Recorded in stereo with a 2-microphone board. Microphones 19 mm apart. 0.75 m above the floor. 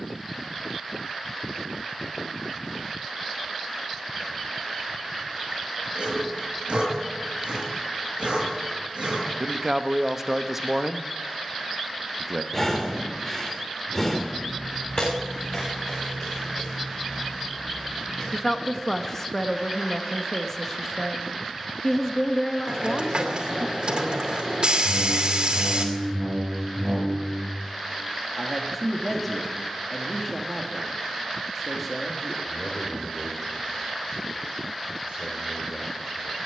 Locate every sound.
6.0 s sawing: 55° right (ahead or behind), 6 m
9.4 s a man speaking: 20° right (ahead or behind), 0.7 m
12.5 s breathing: 20° left (ahead or behind), 2.5 m
14.3 s footsteps: 50° left (ahead or behind), 4 m; by 18.2 s 40° left (ahead or behind), 6.5 m
18.3 s a woman speaking: 20° left (ahead or behind), 1.0 m
22.7 s a hiss: 55° right (ahead or behind), 2.5 m
24.9 s a whoosh: 10° right (ahead or behind), 2.5 m
28.4 s a man speaking: 5° left (ahead or behind), 1.5 m
32.5 s a man speaking: 45° right (ahead or behind), 2.5 m